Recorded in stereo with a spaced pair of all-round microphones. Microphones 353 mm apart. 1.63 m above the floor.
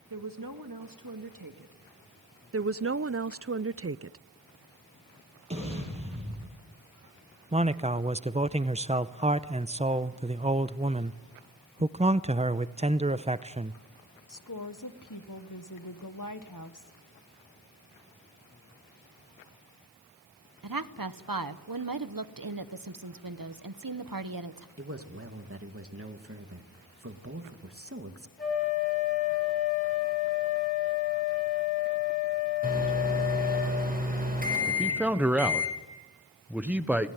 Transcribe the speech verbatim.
There was no one else to undertake it. There was no one else to undertake it. Monica was devoting herself heart and soul to the old woman, who clung to her with tender affection. Scores of people visited the lighthouse. At half past five, one might have looked in at the Simpsons' windows and seen the party at its... It was well that it was no further, for both were so excited. If he found her out, would he by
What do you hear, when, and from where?
0.1 s a woman speaking: 70° right (ahead or behind), 2 m
2.5 s a woman speaking: 40° right (ahead or behind), 0.5 m
5.5 s an explosion: 15° right (ahead or behind), 9.5 m
7.5 s a man speaking: 20° right (ahead or behind), 0.6 m
14.3 s a woman speaking: 60° left (ahead or behind), 1.3 m
20.6 s a woman speaking: 70° right (ahead or behind), 1.0 m
24.8 s a man speaking: 40° right (ahead or behind), 1.8 m
28.4 s a flute: centre (ahead or behind), 8 m
32.6 s a microwave: 25° right (ahead or behind), 5.5 m
34.7 s a man speaking: 5° right (ahead or behind), 1.0 m